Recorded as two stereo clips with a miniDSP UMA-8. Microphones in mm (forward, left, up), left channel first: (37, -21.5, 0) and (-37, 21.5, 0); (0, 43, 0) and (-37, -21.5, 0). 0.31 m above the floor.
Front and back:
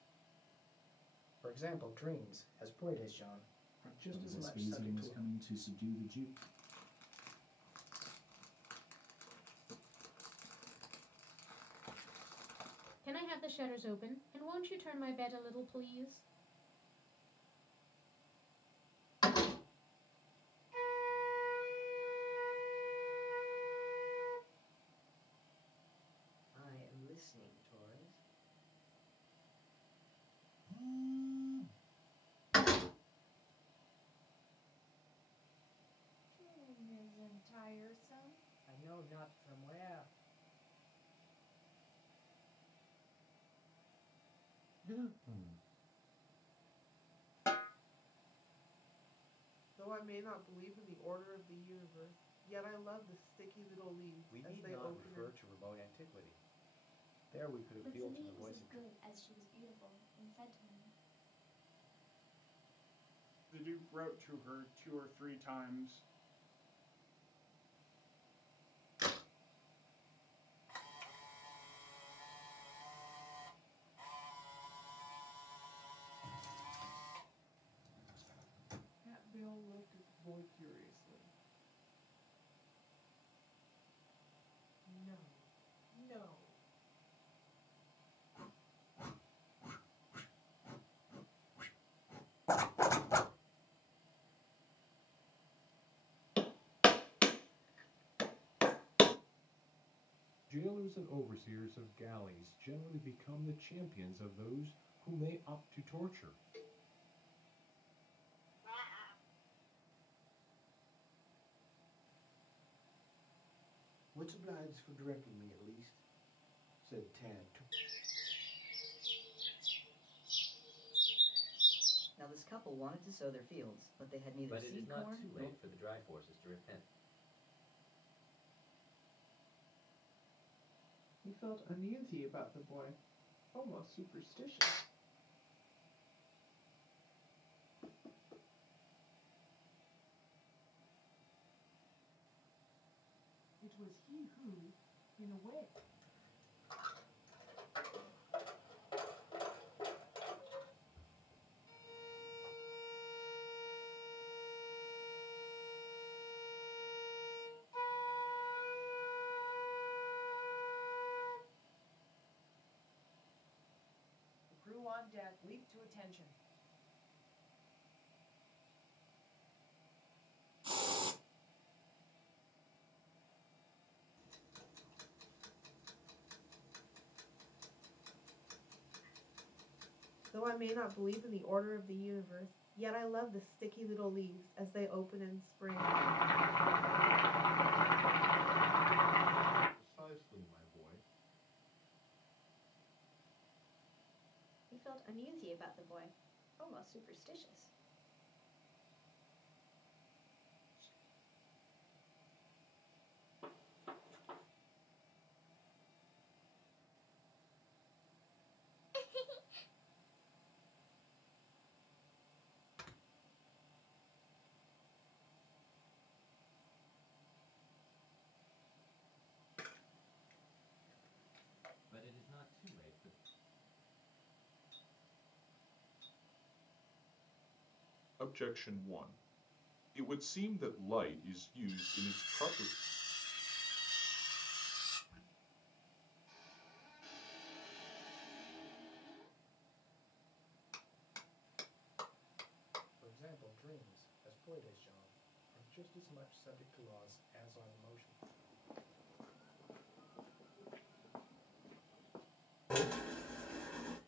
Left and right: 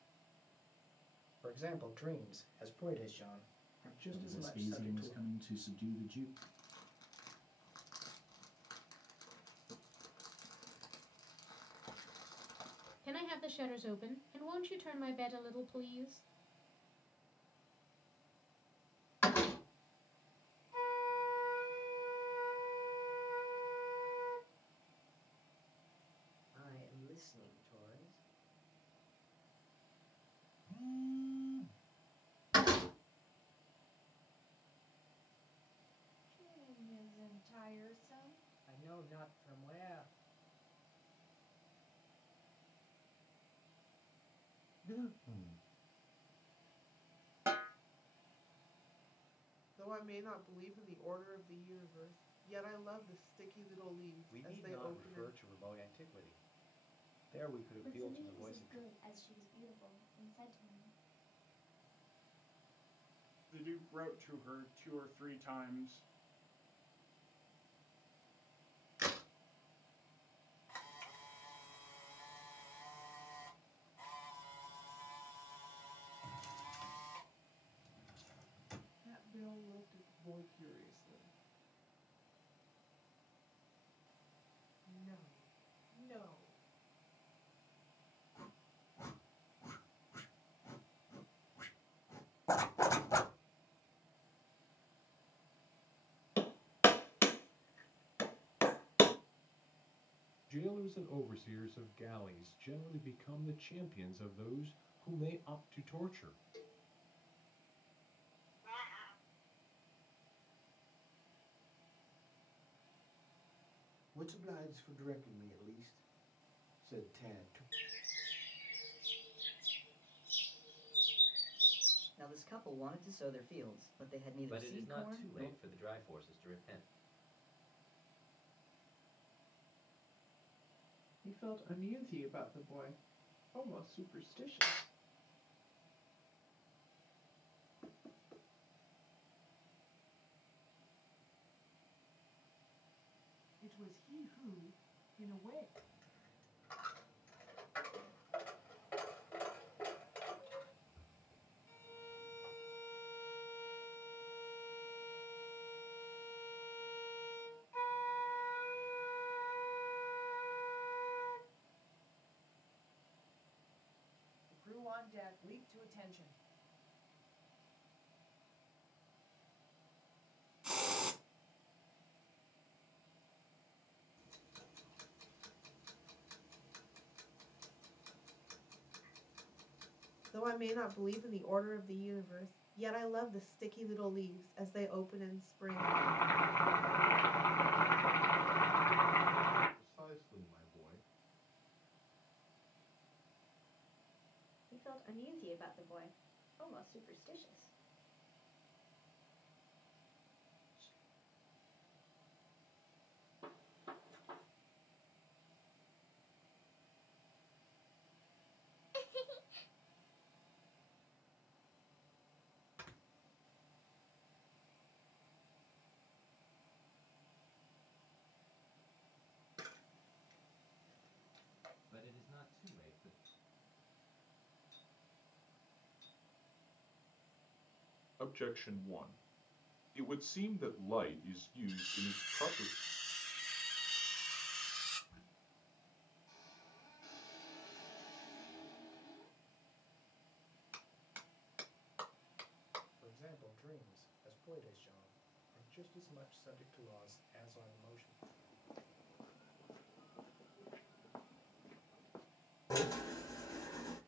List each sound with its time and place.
1.4 s a man speaking: 100° right, 1.0 m; by 5.1 s straight ahead, 2 m
4.1 s a man speaking: 175° left, 2 m
6.4 s tearing paper: 35° left, 1.0 m
13.0 s a woman speaking: 175° right, 0.9 m
19.2 s a door slam: straight ahead, 2 m
20.7 s a flute: 115° right, 1.6 m
26.5 s a man speaking: 100° right, 2.5 m
30.7 s a phone buzzing: 125° left, 0.8 m
32.5 s a door slam: 115° right, 2.5 m
36.3 s a woman speaking: 25° right, 1.4 m
38.7 s a man speaking: straight ahead, 1.0 m
44.8 s breathing: 95° left, 0.8 m
47.5 s a snare drum: 80° right, 1.4 m
49.8 s a woman speaking: 50° right, 0.9 m
54.3 s a man speaking: 5° left, 0.9 m
57.8 s a woman speaking: 65° left, 2 m
63.5 s a man speaking: 160° right, 1.3 m
69.0 s a crack: 165° right, 1.6 m
70.7 s a camera shutter: 25° left, 1.5 m
76.2 s a drawer: 150° left, 1.0 m
79.0 s a woman speaking: 150° right, 2 m
84.8 s a woman speaking: straight ahead, 1.2 m
88.3 s a whoosh: 25° left, 1.0 m
92.5 s a zipper: 20° left, 0.6 m
96.4 s hammering: 35° left, 0.6 m
100.5 s a man speaking: 130° left, 1.1 m
106.5 s a cowbell: 35° left, 1.3 m
108.6 s a cat meowing: 20° right, 1.9 m
114.1 s a man speaking: 155° right, 2 m
117.7 s a bird: straight ahead, 0.7 m
122.2 s a man speaking: 165° right, 1.0 m
124.5 s a man speaking: 30° right, 1.1 m
131.2 s a woman speaking: 15° right, 1.5 m
134.6 s a clap: 5° right, 1.2 m
137.8 s knocking: 5° right, 1.8 m
143.6 s a woman speaking: 30° right, 2 m
145.8 s a dropped coin: 10° right, 2.5 m
151.7 s a violin: 10° left, 0.7 m
157.7 s a flute: straight ahead, 0.7 m
164.5 s a woman speaking: 125° right, 2 m
170.6 s a hiss: 160° left, 0.7 m
174.2 s ticking: 160° right, 2.5 m
180.3 s a woman speaking: 140° left, 0.9 m
185.7 s boiling: 10° left, 0.9 m
189.8 s a man speaking: 120° right, 2.5 m
194.7 s a woman speaking: 60° left, 1.1 m
200.8 s whispering: 120° left, 1.6 m
203.4 s a gunshot: 125° right, 1.8 m
208.9 s a giggle: 20° left, 0.5 m
212.8 s snoring: 125° right, 1.6 m
219.6 s a camera shutter: 100° right, 1.1 m
221.9 s a man speaking: 105° right, 2.5 m
223.2 s a clink: 25° left, 1.6 m
228.2 s a man speaking: 45° left, 0.8 m
231.7 s cutlery clinking: 20° right, 0.7 m
235.1 s a squeak: 65° left, 1.2 m
240.7 s a clap: 65° right, 1.3 m
243.0 s a man speaking: 10° right, 1.3 m
248.2 s footsteps: 100° left, 0.8 m; by 252.2 s 5° left, 1.9 m
252.7 s a drill: 45° left, 1.5 m